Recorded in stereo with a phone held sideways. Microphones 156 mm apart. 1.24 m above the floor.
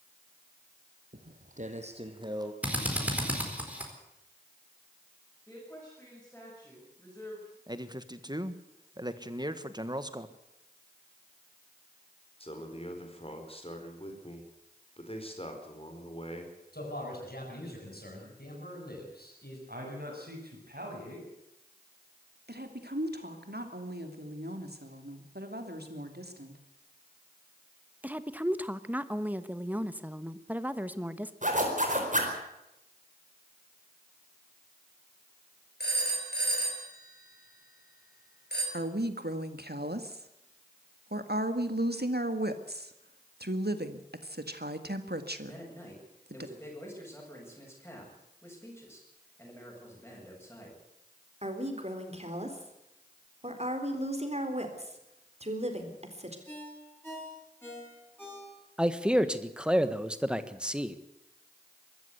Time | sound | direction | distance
1.1 | footsteps | 60° right (ahead or behind) | 2.5 m
2.6 | a drill | 10° right (ahead or behind) | 4.5 m
5.5 | a woman speaking | 10° left (ahead or behind) | 7 m
7.7 | a man speaking | 25° right (ahead or behind) | 1.5 m
12.4 | a man speaking | 35° left (ahead or behind) | 4.5 m
16.7 | a man speaking | 75° left (ahead or behind) | 8 m
19.7 | a man speaking | 70° right (ahead or behind) | 8 m
22.5 | a woman speaking | 85° right | 3 m
28.0 | a woman speaking | 10° right (ahead or behind) | 1.1 m
31.4 | a zipper | 50° right (ahead or behind) | 4.5 m
35.8 | a phone ringing | 90° left | 5.5 m
38.7 | a woman speaking | 85° right | 1.8 m
45.5 | a man speaking | 15° left (ahead or behind) | 8 m
51.4 | a woman speaking | 40° right (ahead or behind) | 4 m
56.5 | a ringtone | 10° left (ahead or behind) | 9 m
58.8 | a man speaking | 5° right (ahead or behind) | 1.4 m